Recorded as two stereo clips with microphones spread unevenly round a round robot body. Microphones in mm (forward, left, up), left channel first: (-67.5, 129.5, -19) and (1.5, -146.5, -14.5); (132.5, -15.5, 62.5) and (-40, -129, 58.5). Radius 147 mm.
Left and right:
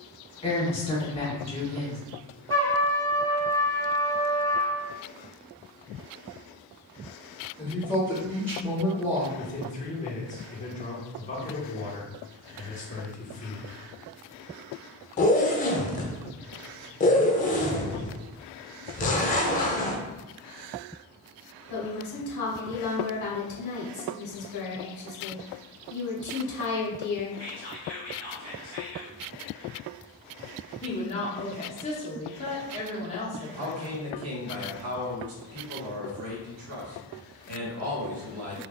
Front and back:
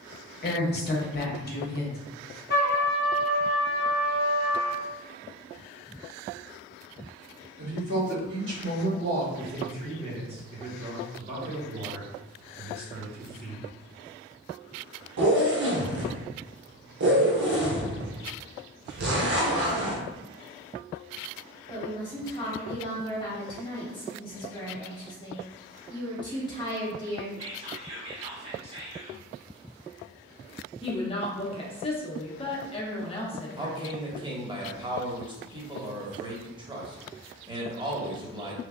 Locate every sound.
0.4 s a woman speaking: 40° left, 0.9 m
2.5 s a trumpet: 30° left, 0.9 m
7.6 s a woman speaking: 170° right, 2.0 m
9.3 s a man speaking: 160° left, 1.1 m
15.2 s a zipper: 170° left, 0.5 m
21.7 s a woman speaking: 100° left, 1.4 m
27.4 s whispering: 100° right, 1.7 m
30.8 s a woman speaking: 65° left, 0.8 m
33.6 s a man speaking: 85° right, 1.2 m